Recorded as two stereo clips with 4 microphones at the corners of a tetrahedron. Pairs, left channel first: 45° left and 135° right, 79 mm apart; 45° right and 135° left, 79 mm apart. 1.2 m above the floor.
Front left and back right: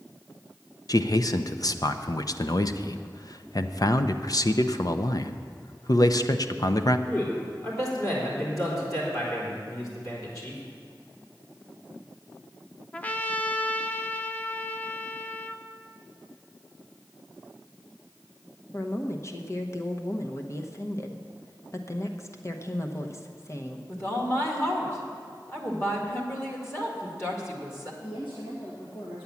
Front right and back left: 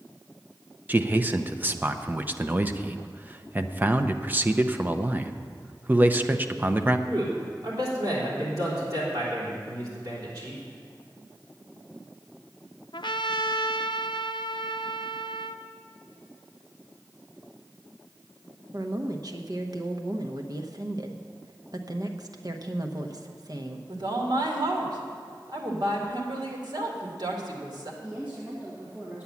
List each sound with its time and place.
0.9 s a man speaking: 75° left, 0.6 m
7.1 s a man speaking: 90° left, 3.5 m
12.9 s a trumpet: 25° right, 0.5 m
18.7 s a woman speaking: 95° left, 0.9 m
23.9 s a woman speaking: 100° left, 2.5 m
28.0 s a woman speaking: 65° left, 1.7 m